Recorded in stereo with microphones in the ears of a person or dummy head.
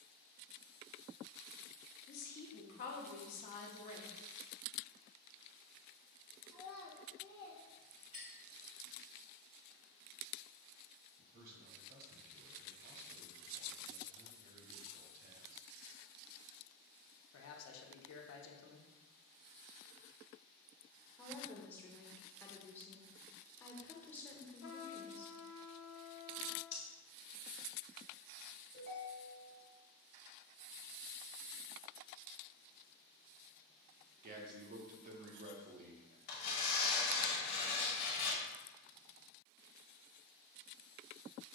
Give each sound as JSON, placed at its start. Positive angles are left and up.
{"t": 2.1, "sound": "a woman speaking", "side_deg": 40, "distance_m": 0.9}
{"t": 6.5, "sound": "a child speaking", "side_deg": -30, "distance_m": 1.1}
{"t": 8.1, "sound": "a clink", "side_deg": -15, "distance_m": 0.7}
{"t": 11.2, "sound": "a man speaking", "side_deg": -50, "distance_m": 1.5}
{"t": 17.3, "sound": "a man speaking", "side_deg": 85, "distance_m": 0.8}
{"t": 21.2, "sound": "a woman speaking", "side_deg": 10, "distance_m": 0.8}
{"t": 24.6, "sound": "a trumpet", "side_deg": 75, "distance_m": 0.6}
{"t": 26.7, "sound": "breathing", "side_deg": 40, "distance_m": 1.3}
{"t": 28.7, "sound": "a ringtone", "side_deg": -45, "distance_m": 1.8}
{"t": 34.2, "sound": "a man speaking", "side_deg": -50, "distance_m": 0.7}
{"t": 36.3, "sound": "tearing paper", "side_deg": 45, "distance_m": 1.5}